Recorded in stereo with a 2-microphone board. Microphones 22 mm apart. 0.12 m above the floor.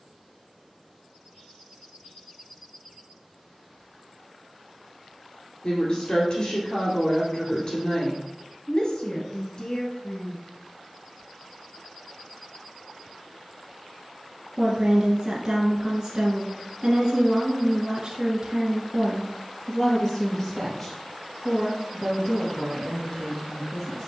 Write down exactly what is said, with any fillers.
They were to start to Chicago after her tonight. Monsieur and dear friend. Poor Brandon sat down upon the stone, and as he longingly watched her return and forth, his letter was soon dispatched, for, though a diligent boy entertained no business,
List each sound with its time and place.
5.6 s a woman speaking: 45° left (ahead or behind), 1.9 m
8.7 s a woman speaking: 35° left (ahead or behind), 1.8 m
14.6 s a woman speaking: 25° right (ahead or behind), 1.3 m
19.7 s a woman speaking: 10° left (ahead or behind), 3 m